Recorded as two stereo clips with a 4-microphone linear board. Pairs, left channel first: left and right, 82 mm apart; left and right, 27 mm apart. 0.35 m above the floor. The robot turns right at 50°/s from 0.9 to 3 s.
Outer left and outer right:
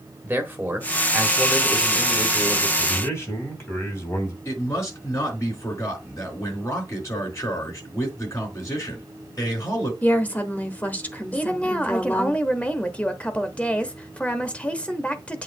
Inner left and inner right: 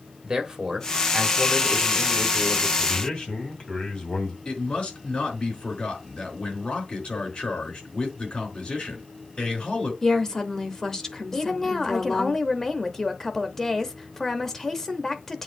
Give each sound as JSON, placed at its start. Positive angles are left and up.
{"t": 0.2, "sound": "a man speaking", "side_deg": -25, "distance_m": 1.4}
{"t": 2.8, "sound": "a man speaking", "side_deg": 20, "distance_m": 2.5}
{"t": 4.5, "sound": "a man speaking", "side_deg": 35, "distance_m": 3.5}
{"t": 10.0, "sound": "a woman speaking", "side_deg": 20, "distance_m": 0.9}
{"t": 11.3, "sound": "a woman speaking", "side_deg": 15, "distance_m": 0.8}